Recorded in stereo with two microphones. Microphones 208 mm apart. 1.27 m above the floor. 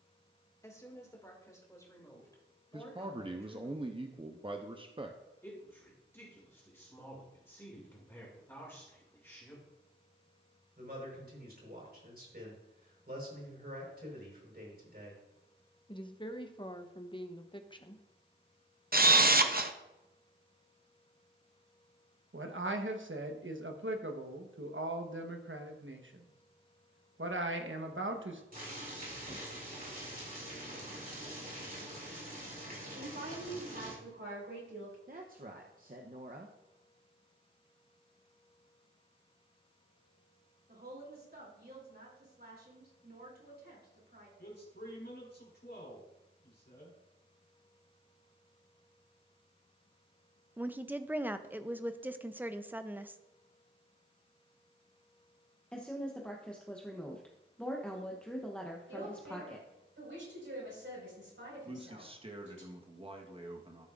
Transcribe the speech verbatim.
As soon as the breakfast was removed, His Lord poverty was Elphinstone, only equaled by the respect. It was ridiculously small and conceited compared with our stately ship. The mother continues to watch and spin, lessening her activity from day to day. It is very far from being a fiction. What I have said is applicable to all democratic nations. What I am about to say. Environment impacts require a great deal of. That's right, said Nora. The hole in the stump yields not to slashings nor to attempts to pry. It's three minutes of twelve, he said. When he did bring up, it was with disconcerting suddenness. As soon as the breakfast was removed, Lord Elmwood drew the letter from his pocket. Who wished to do him a service in spite of himself. Lucy stared at him with widely open eyes.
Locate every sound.
0.6 s a woman speaking: 15° left (ahead or behind), 1.9 m
2.7 s a man speaking: 25° right (ahead or behind), 0.6 m
5.4 s a man speaking: 10° left (ahead or behind), 2.5 m
10.8 s a man speaking: 50° right (ahead or behind), 4.5 m
15.9 s a woman speaking: 25° left (ahead or behind), 0.8 m
18.9 s a camera shutter: 45° right (ahead or behind), 0.7 m
22.3 s a man speaking: 70° right (ahead or behind), 1.1 m
28.5 s boiling: 45° right (ahead or behind), 4.5 m
32.9 s a woman speaking: 75° right (ahead or behind), 5 m
35.1 s a woman speaking: 45° right (ahead or behind), 0.8 m
40.7 s a woman speaking: 50° right (ahead or behind), 3 m
44.4 s a man speaking: 55° left (ahead or behind), 4 m
50.6 s a woman speaking: 10° right (ahead or behind), 0.5 m
55.7 s a woman speaking: 5° left (ahead or behind), 0.8 m
58.9 s a man speaking: 70° right (ahead or behind), 5 m
61.6 s a man speaking: 25° right (ahead or behind), 1.2 m